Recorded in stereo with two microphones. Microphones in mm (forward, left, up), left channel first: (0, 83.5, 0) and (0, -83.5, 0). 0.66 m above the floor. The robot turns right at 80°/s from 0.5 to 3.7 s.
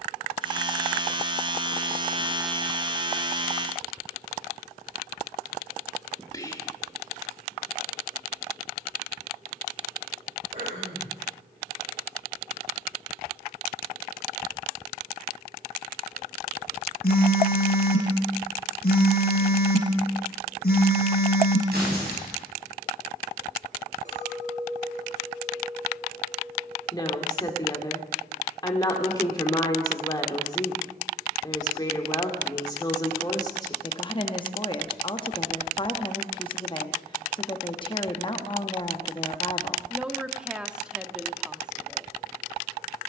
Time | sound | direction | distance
6.3 | whispering | 20° left (ahead or behind) | 1.3 m
10.5 | throat clearing | 45° right (ahead or behind) | 8.5 m
17.0 | a phone buzzing | 75° left (ahead or behind) | 1.6 m
21.7 | tearing paper | 80° right | 5.5 m
24.1 | a clink | 45° right (ahead or behind) | 8 m
26.9 | a woman speaking | 25° left (ahead or behind) | 1.8 m
33.8 | a woman speaking | 30° left (ahead or behind) | 1.0 m
39.9 | a woman speaking | 5° right (ahead or behind) | 0.9 m